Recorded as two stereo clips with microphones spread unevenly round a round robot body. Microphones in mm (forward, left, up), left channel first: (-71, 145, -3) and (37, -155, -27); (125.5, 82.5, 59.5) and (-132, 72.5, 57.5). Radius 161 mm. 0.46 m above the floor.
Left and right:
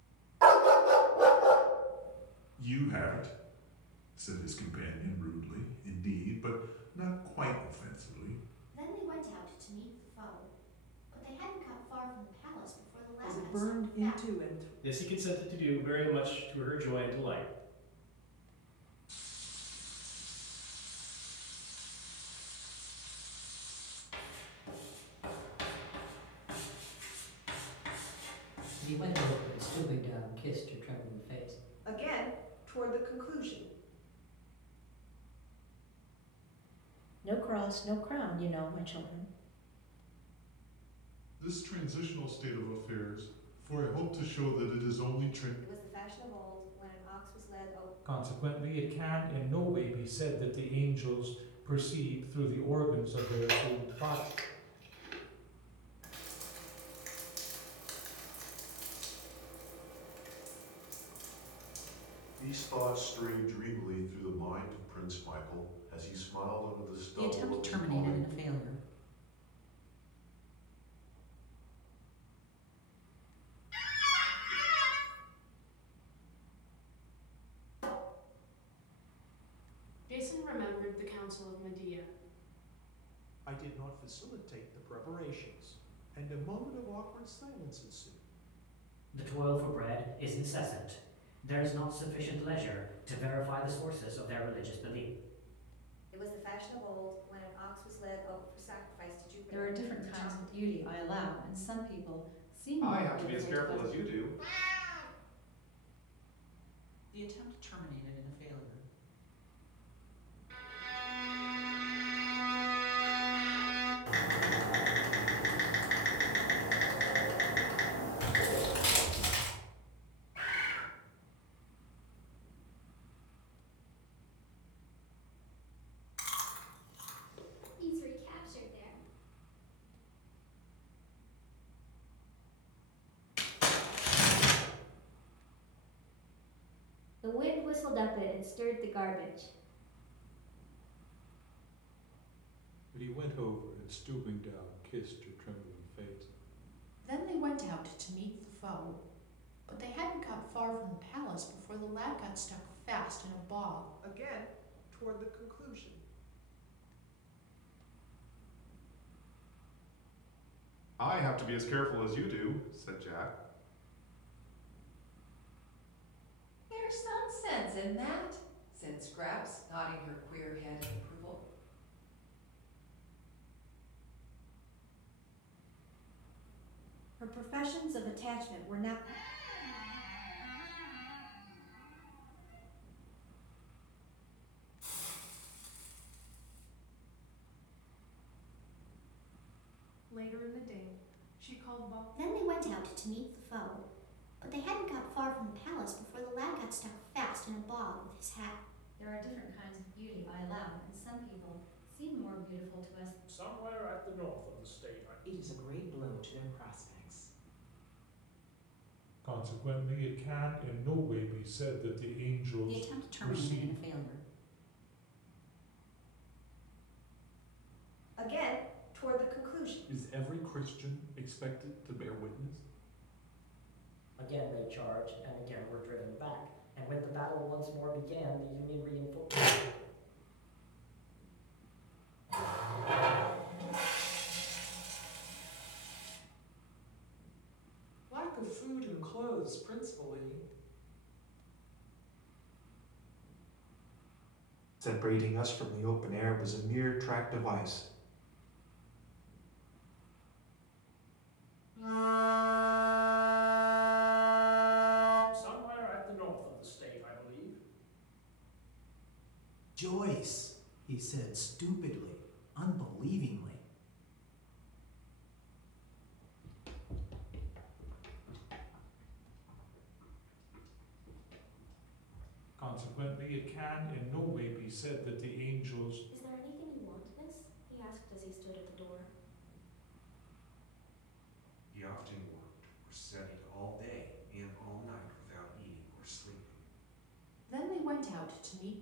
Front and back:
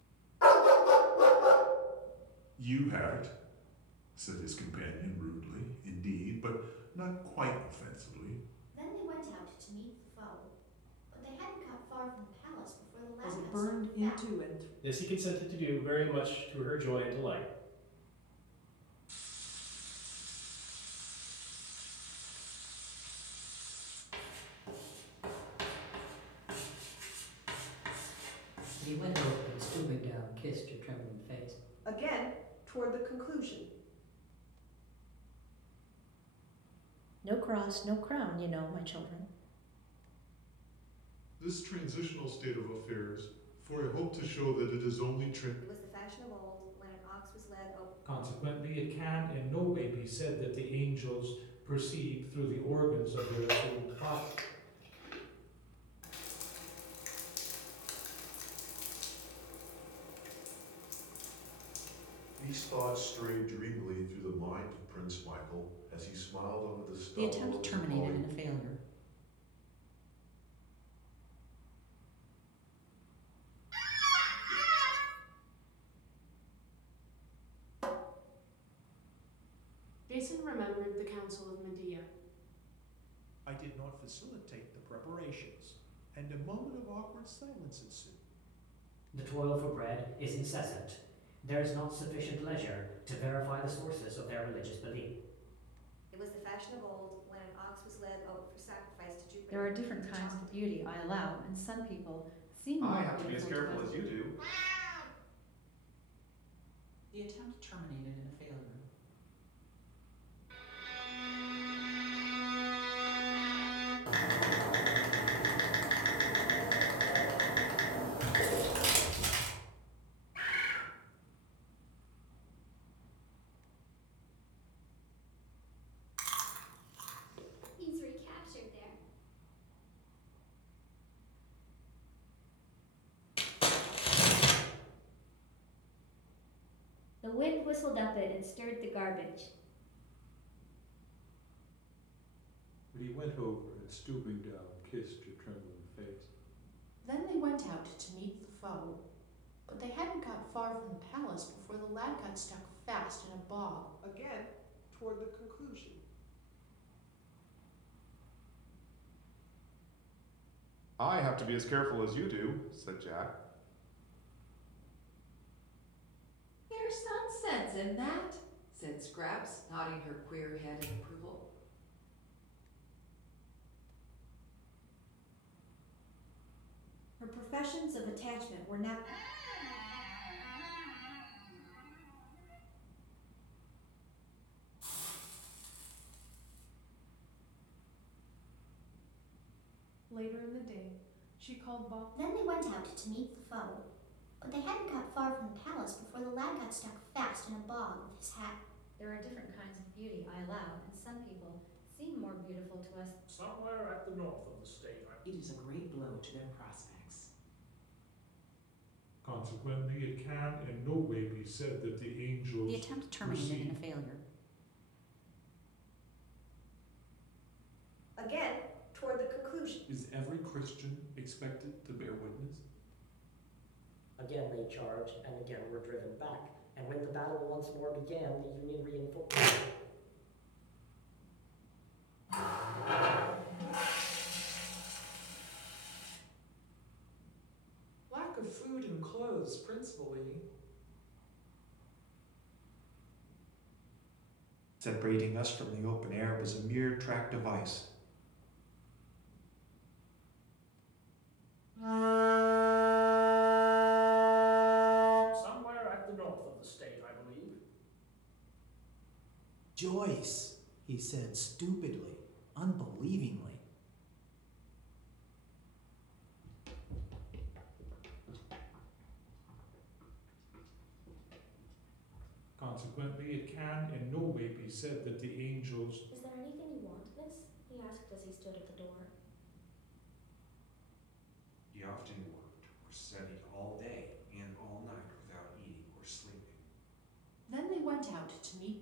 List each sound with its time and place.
0.4 s a dog barking: 40° right, 0.9 m; by 1.6 s 40° left, 1.0 m
2.6 s a man speaking: 150° left, 1.4 m
8.7 s a woman speaking: 125° left, 2 m
13.2 s a woman speaking: 35° left, 0.9 m
14.8 s a man speaking: 75° left, 2.5 m
19.1 s frying: 100° left, 1.8 m
24.1 s writing: 105° left, 1.8 m
28.8 s a man speaking: 140° left, 1.6 m
31.9 s a woman speaking: 75° left, 1.3 m
37.2 s a woman speaking: 155° left, 0.7 m
41.4 s a man speaking: 40° left, 1.2 m
45.6 s a woman speaking: 70° left, 1.5 m
48.0 s a man speaking: 15° right, 1.3 m
53.2 s chewing: 70° right, 1.0 m
56.0 s dripping: 20° left, 0.6 m
62.4 s a man speaking: 135° left, 2 m
67.2 s a woman speaking: 140° left, 0.9 m
73.7 s a squeak: 105° left, 0.6 m
77.8 s a cupboard door: 100° left, 0.7 m
80.1 s a woman speaking: 105° left, 1.7 m
83.5 s a man speaking: 175° right, 0.8 m
89.1 s a man speaking: 75° left, 2 m
96.1 s a woman speaking: 160° left, 1.5 m
99.5 s a woman speaking: 85° left, 1.0 m
102.8 s a man speaking: 105° left, 2 m
104.4 s a cat meowing: 175° left, 1.0 m
107.1 s a woman speaking: 120° left, 2.5 m
110.5 s a violin: 125° right, 0.8 m
114.1 s typing on a keyboard: 65° left, 1.2 m
118.2 s tearing paper: 120° left, 2 m
120.3 s a bird: 45° left, 1.2 m
126.2 s chewing: 170° left, 0.8 m
127.8 s a woman speaking: 65° left, 1.4 m
133.4 s crumpling: 75° left, 0.7 m
137.2 s a woman speaking: 20° right, 0.7 m
142.9 s a man speaking: 55° right, 0.7 m
147.0 s a woman speaking: 110° right, 0.9 m
154.0 s a woman speaking: 50° right, 0.8 m
161.0 s a man speaking: 120° left, 0.9 m
166.7 s a woman speaking: 70° left, 1.1 m
170.8 s a pop: 175° right, 0.9 m
177.2 s a woman speaking: 5° right, 1.0 m
179.0 s a squeak: 95° left, 1.4 m
184.8 s a hiss: 75° left, 1.3 m
190.1 s a woman speaking: 140° left, 0.9 m
192.2 s a woman speaking: 115° right, 1.1 m
199.0 s a woman speaking: 85° left, 2 m
203.3 s a man speaking: straight behind, 1.4 m
205.2 s a woman speaking: 40° left, 1.1 m
209.2 s a man speaking: 15° right, 1.1 m
212.7 s a woman speaking: 95° left, 0.9 m
218.2 s a woman speaking: 80° left, 2 m
219.9 s a man speaking: 160° right, 1.0 m
224.2 s a man speaking: 50° left, 1.2 m
229.3 s tape being pulled: 175° right, 0.6 m
232.3 s a running tap: straight ahead, 0.9 m
238.1 s a woman speaking: 140° left, 1.6 m
244.8 s a man speaking: 175° right, 1.0 m
251.8 s a flute: 145° left, 1.6 m
255.3 s a man speaking: 85° left, 2 m
259.8 s a man speaking: 125° left, 0.9 m
266.4 s running footsteps: 160° right, 0.8 m; by 272.3 s 80° left, 3 m
272.6 s a man speaking: 140° left, 1.4 m
276.1 s a woman speaking: 75° left, 1.5 m
281.7 s a man speaking: 55° left, 1.7 m
287.5 s a woman speaking: 165° right, 1.1 m